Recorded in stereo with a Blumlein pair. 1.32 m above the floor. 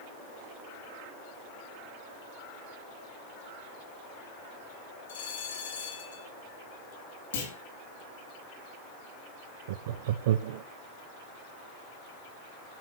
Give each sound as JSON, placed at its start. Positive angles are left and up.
{"t": 5.1, "sound": "a bell", "azimuth_deg": 65, "distance_m": 3.5}
{"t": 7.3, "sound": "a clunk", "azimuth_deg": 60, "distance_m": 4.5}
{"t": 9.7, "sound": "laughter", "azimuth_deg": -55, "distance_m": 1.0}